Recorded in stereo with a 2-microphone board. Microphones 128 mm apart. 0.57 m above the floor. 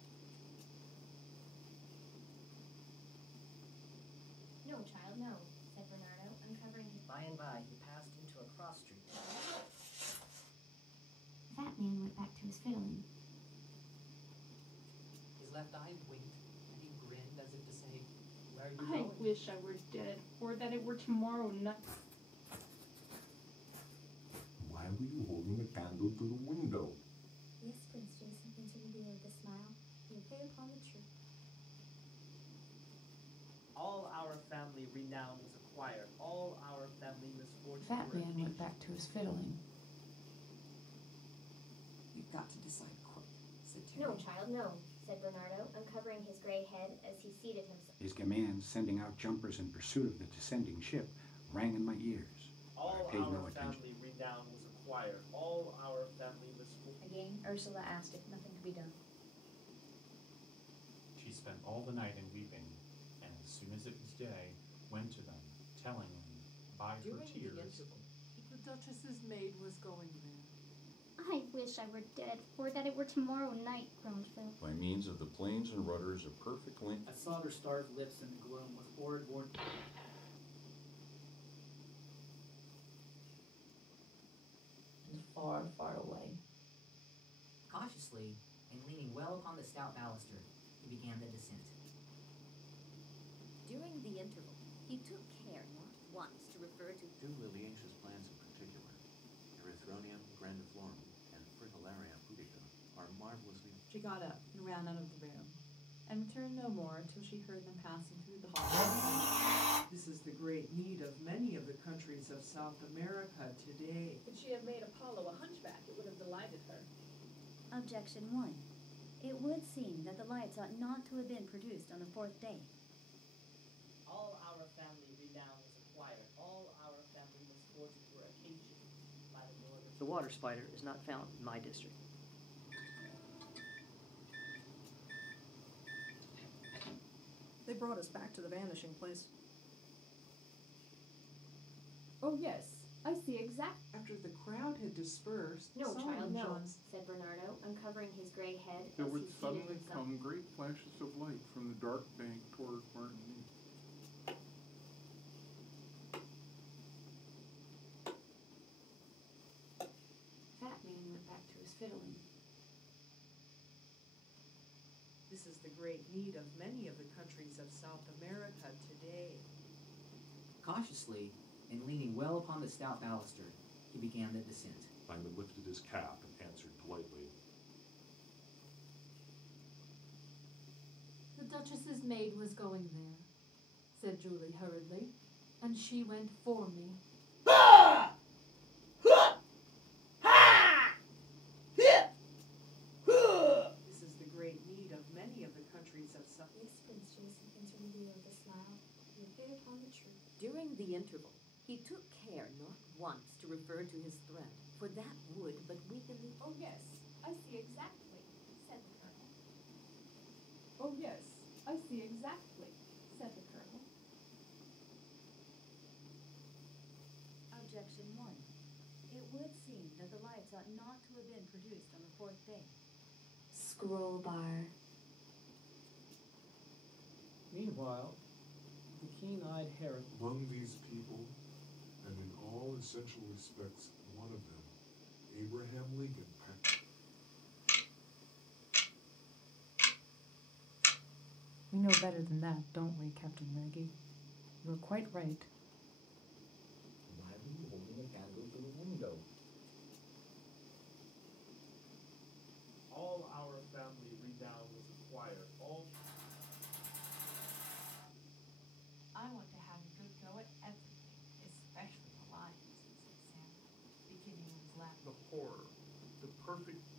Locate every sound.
4.6 s a woman speaking: 70° right (ahead or behind), 3.5 m
7.1 s a man speaking: 20° left (ahead or behind), 0.9 m
9.1 s a zipper: 65° right (ahead or behind), 1.6 m
11.5 s a woman speaking: 25° right (ahead or behind), 3.5 m
15.4 s a man speaking: 30° right (ahead or behind), 3 m
18.8 s a woman speaking: 5° left (ahead or behind), 1.5 m
21.8 s footsteps: 25° left (ahead or behind), 0.8 m; by 24.5 s 65° right (ahead or behind), 1.8 m
24.6 s a man speaking: 25° left (ahead or behind), 1.4 m
27.6 s a woman speaking: 25° right (ahead or behind), 2 m
33.8 s a man speaking: centre (ahead or behind), 1.3 m
37.8 s a woman speaking: 30° left (ahead or behind), 0.8 m
42.1 s a woman speaking: 40° left (ahead or behind), 0.9 m
44.0 s a woman speaking: 50° right (ahead or behind), 2.0 m
48.0 s a man speaking: 10° left (ahead or behind), 0.6 m
52.8 s a man speaking: 65° right (ahead or behind), 2.5 m
57.0 s a woman speaking: 10° right (ahead or behind), 3 m
61.2 s a man speaking: 40° right (ahead or behind), 2.5 m
67.0 s a woman speaking: 10° left (ahead or behind), 1.3 m
68.5 s a woman speaking: 25° left (ahead or behind), 0.8 m
71.2 s a woman speaking: 25° right (ahead or behind), 0.8 m
74.6 s a man speaking: 35° left (ahead or behind), 0.7 m
77.1 s a man speaking: 45° right (ahead or behind), 1.9 m
79.5 s a gunshot: 5° right (ahead or behind), 0.9 m
85.0 s a woman speaking: 80° right, 3 m
87.7 s a man speaking: 30° right (ahead or behind), 3.5 m
93.7 s a woman speaking: centre (ahead or behind), 0.9 m
97.2 s a man speaking: 30° right (ahead or behind), 1.0 m
103.9 s a woman speaking: 20° left (ahead or behind), 1.2 m
108.5 s a blender: 65° right (ahead or behind), 1.6 m
109.9 s a woman speaking: 45° right (ahead or behind), 3 m
114.3 s a woman speaking: 30° right (ahead or behind), 1.8 m
117.7 s a woman speaking: 5° left (ahead or behind), 0.8 m
124.1 s a man speaking: 60° right (ahead or behind), 2 m
130.0 s a man speaking: 10° left (ahead or behind), 0.6 m
132.6 s a microwave: 15° left (ahead or behind), 0.6 m
137.7 s a woman speaking: 20° right (ahead or behind), 0.7 m
142.2 s a woman speaking: 30° right (ahead or behind), 0.7 m
143.9 s a woman speaking: 25° left (ahead or behind), 0.9 m
145.8 s a woman speaking: 55° right (ahead or behind), 1.7 m
149.0 s a man speaking: 15° right (ahead or behind), 0.7 m
154.3 s chopping: 25° left (ahead or behind), 2 m
160.5 s a woman speaking: 5° right (ahead or behind), 1.7 m
165.3 s a woman speaking: 5° right (ahead or behind), 1.1 m
170.6 s a man speaking: 35° right (ahead or behind), 1.4 m
175.1 s a man speaking: 5° left (ahead or behind), 1.0 m
181.4 s a woman speaking: 40° right (ahead or behind), 1.2 m
187.5 s a scream: 30° right (ahead or behind), 1.1 m
193.9 s a woman speaking: 5° right (ahead or behind), 1.8 m
196.5 s a woman speaking: 50° right (ahead or behind), 2 m
200.4 s a woman speaking: 15° right (ahead or behind), 0.9 m
206.4 s a woman speaking: 75° right (ahead or behind), 3 m
210.8 s a woman speaking: 20° right (ahead or behind), 1.5 m
217.5 s a woman speaking: 5° right (ahead or behind), 1.5 m
223.5 s a woman speaking: centre (ahead or behind), 1.9 m
227.5 s a man speaking: 20° right (ahead or behind), 0.9 m
230.1 s a man speaking: 45° right (ahead or behind), 1.6 m
236.6 s ticking: 20° left (ahead or behind), 0.5 m
241.7 s a woman speaking: 20° right (ahead or behind), 0.6 m
247.1 s a man speaking: 65° right (ahead or behind), 2.5 m
252.9 s a man speaking: 20° left (ahead or behind), 1.8 m
255.9 s keys jangling: 15° right (ahead or behind), 3 m
259.1 s a woman speaking: 25° right (ahead or behind), 3.5 m
265.0 s a man speaking: 10° right (ahead or behind), 1.2 m